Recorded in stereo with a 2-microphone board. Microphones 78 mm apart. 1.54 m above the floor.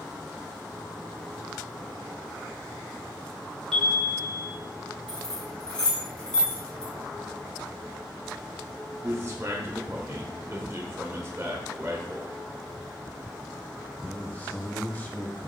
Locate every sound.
3.7 s a chime: 5° left (ahead or behind), 0.7 m
5.1 s keys jangling: 10° left (ahead or behind), 1.2 m
9.0 s a man speaking: 30° right (ahead or behind), 0.6 m
14.0 s a man speaking: 20° left (ahead or behind), 0.7 m